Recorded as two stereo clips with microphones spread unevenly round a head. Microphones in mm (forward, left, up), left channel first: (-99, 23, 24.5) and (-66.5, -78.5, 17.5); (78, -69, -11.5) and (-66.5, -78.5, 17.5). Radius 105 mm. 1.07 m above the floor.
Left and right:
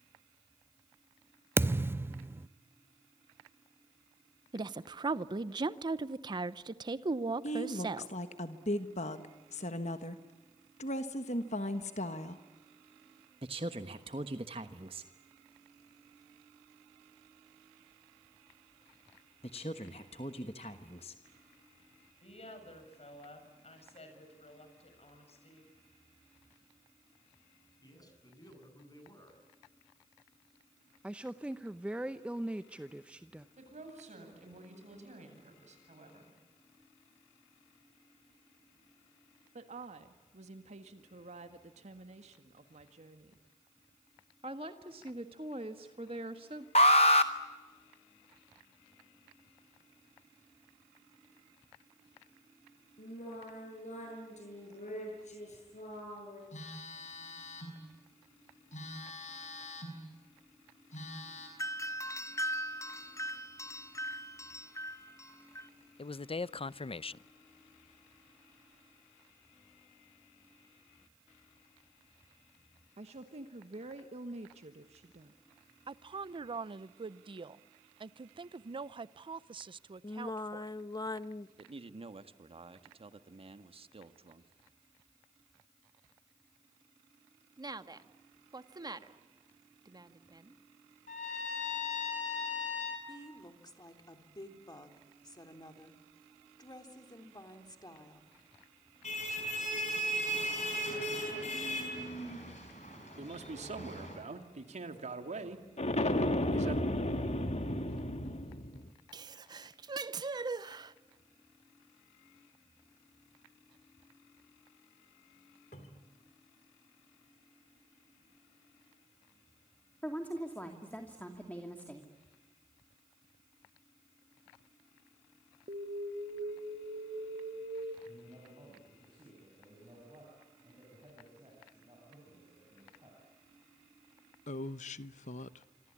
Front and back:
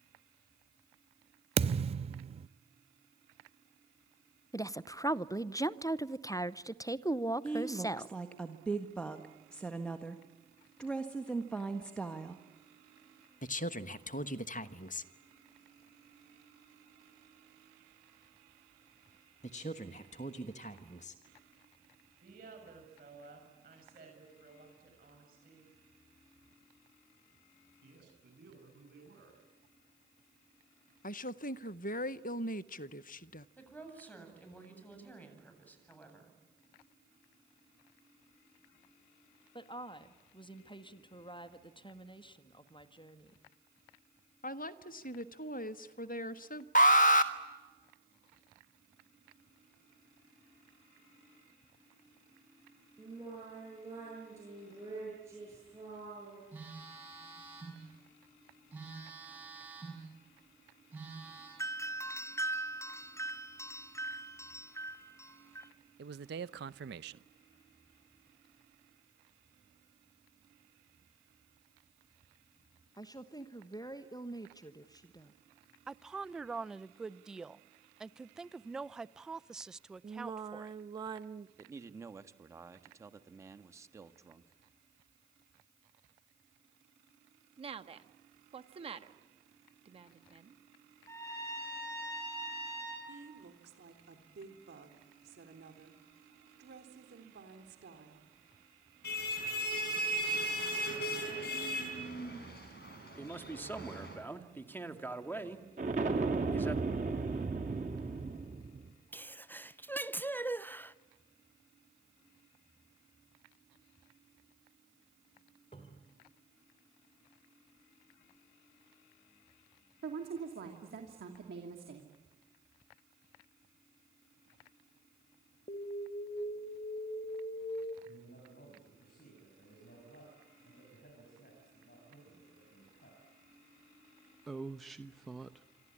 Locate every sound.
1.6 s a thud: 145° right, 0.7 m
4.5 s a woman speaking: 40° right, 0.8 m
7.4 s a woman speaking: 85° left, 1.5 m
13.4 s a woman speaking: 20° right, 1.2 m
19.4 s a woman speaking: 55° left, 1.1 m
22.2 s a woman speaking: 130° left, 7.5 m
27.8 s a man speaking: 160° left, 9 m
31.0 s a woman speaking: 10° left, 0.7 m
33.6 s a woman speaking: 75° right, 8.5 m
39.5 s a woman speaking: 50° right, 1.8 m
44.4 s a woman speaking: 15° right, 1.4 m
46.8 s an alarm: 55° left, 1.0 m
53.0 s singing: 105° left, 9 m
56.5 s a phone buzzing: 105° left, 6 m
61.6 s a doorbell: 50° left, 0.7 m
66.0 s a man speaking: 145° left, 0.5 m
73.0 s a woman speaking: 55° right, 1.2 m
75.9 s a woman speaking: 80° right, 0.7 m
80.0 s singing: 145° left, 0.5 m
81.6 s a man speaking: 105° right, 1.5 m
87.6 s a woman speaking: 125° right, 1.8 m
91.1 s a trumpet: 80° left, 4 m
93.1 s a woman speaking: 160° left, 3.5 m
99.0 s a car horn: 50° left, 4.5 m
103.2 s a man speaking: 70° right, 2.5 m
105.8 s an explosion: 125° left, 1.7 m
109.1 s a sneeze: 55° right, 0.9 m
115.7 s a cupboard door: 70° left, 2.5 m
120.0 s a woman speaking: 175° right, 3 m
125.7 s an alarm: 35° right, 1.8 m
128.1 s a man speaking: 5° right, 6.5 m
134.5 s a woman speaking: 90° left, 0.7 m